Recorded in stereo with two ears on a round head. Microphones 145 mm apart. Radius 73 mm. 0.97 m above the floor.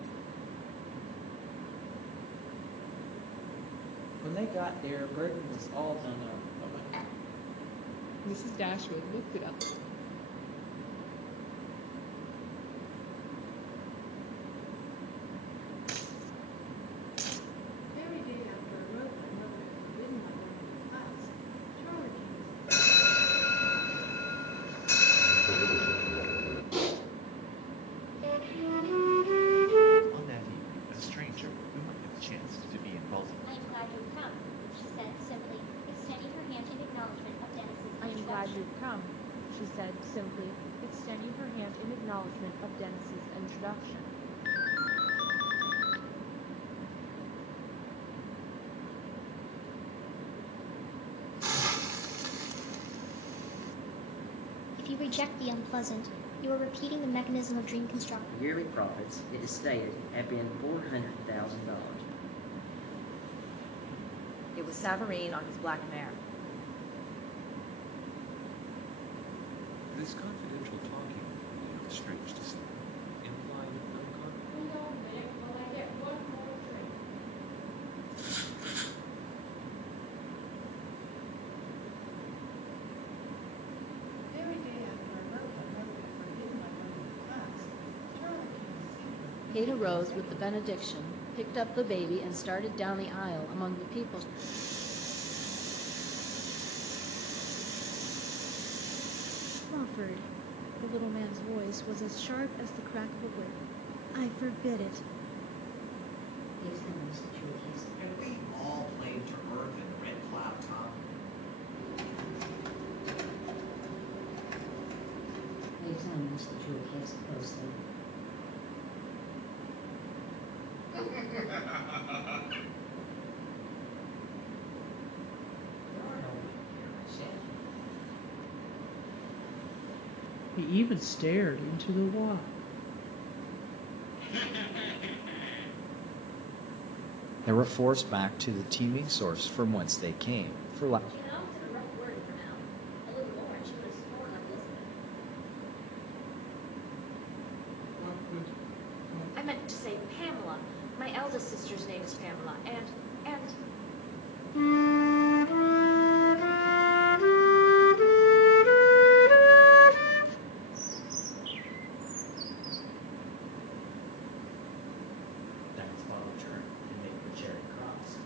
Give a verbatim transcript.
When they got there, Burton was all done up. Bye-bye. Missus Dashwood looked it up. Every day after I wrote my mother and forbidden my going to class, Charlie came to On that evening, a stranger who might have chanced to be in Baltimore. I'm glad you've come, she said simply, extending her hand in acknowledgement of Dennis's I am glad you've come, she said simply, extending her hand in acknowledgement of Dennis's introduction. If you reject the unpleasant, you are repeating the mechanism of dream construction. Yearly profits, it is stated, have been four hundred thousand dollars. It was Savareen on his black mare. This confidential talking only, it was strange to say, implied no confidence. Hold on a minute while I get one more drink. Every day after I wrote my mother and forbidden my going to class, Charlie came to see her. Ada rose with the benediction, picked up the baby, and started down the aisle among the people. Crawford, the little man's voice was as sharp as the crack of a whip. I forbid it. Yes, come on, Julius. Can we all plane to Earth in the red cloud top? Examine Mister Julius closely. There are no women here, except he even stared into the water. They were forced back to the teeming source from whence they came. For la- She had often a rough word with her mouth. A little more and she would have sworn on Elizabeth. What could... What? I meant to say Pamela. My eldest sister's name is Pamela, and... and... Diane's father turned and made for Charing Cross.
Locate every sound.
4.2 s a woman speaking: 10° right (ahead or behind), 1.7 m; by 6.8 s 35° right (ahead or behind), 2.5 m
6.9 s tapping: 45° left (ahead or behind), 2.5 m
8.2 s a woman speaking: 45° left (ahead or behind), 0.9 m
9.6 s a cowbell: 65° right (ahead or behind), 1.2 m
15.9 s a dropped coin: 60° right (ahead or behind), 1.6 m
17.8 s a woman speaking: 70° left (ahead or behind), 2.5 m
22.7 s a bell: 15° left (ahead or behind), 1.0 m
26.7 s typing on a keyboard: 5° right (ahead or behind), 6.5 m
28.2 s a flute: 40° right (ahead or behind), 0.9 m
30.1 s a man speaking: 55° right (ahead or behind), 1.2 m
33.5 s a woman speaking: 35° left (ahead or behind), 2.5 m
38.0 s a woman speaking: 20° right (ahead or behind), 0.5 m
44.5 s a ringtone: 60° left (ahead or behind), 0.7 m
51.4 s a hiss: 20° right (ahead or behind), 1.0 m
54.8 s a woman speaking: 40° left (ahead or behind), 0.8 m
58.3 s a man speaking: 75° left (ahead or behind), 1.8 m
64.6 s a woman speaking: 5° left (ahead or behind), 1.2 m
69.9 s a man speaking: 80° right, 1.3 m
74.5 s a woman speaking: 30° left (ahead or behind), 4.5 m
78.2 s writing: 10° right (ahead or behind), 5.5 m
84.2 s a woman speaking: 55° right (ahead or behind), 4 m
89.5 s a woman speaking: 5° left (ahead or behind), 0.9 m
94.3 s a running tap: 25° right (ahead or behind), 3.5 m
99.7 s a woman speaking: 65° right (ahead or behind), 0.7 m
106.6 s a woman speaking: 5° left (ahead or behind), 8 m
108.0 s a man speaking: 45° left (ahead or behind), 7 m
111.8 s typing on a keyboard: 30° right (ahead or behind), 2.5 m
115.8 s a woman speaking: 25° left (ahead or behind), 2 m
120.9 s laughter: 10° right (ahead or behind), 6.5 m
122.5 s a bird: 5° left (ahead or behind), 2 m
125.9 s a man speaking: 35° left (ahead or behind), 6 m
130.6 s a woman speaking: 60° left (ahead or behind), 0.6 m
134.2 s laughter: 85° left, 1.8 m
137.5 s a man speaking: 25° right (ahead or behind), 0.6 m
141.1 s a woman speaking: 40° left (ahead or behind), 5.5 m
148.0 s a woman speaking: 60° right (ahead or behind), 3 m
149.4 s a woman speaking: 5° right (ahead or behind), 3 m
154.6 s a flute: 75° left (ahead or behind), 0.6 m
160.8 s a bird: 55° right (ahead or behind), 1.7 m
165.8 s a man speaking: 55° right (ahead or behind), 2.5 m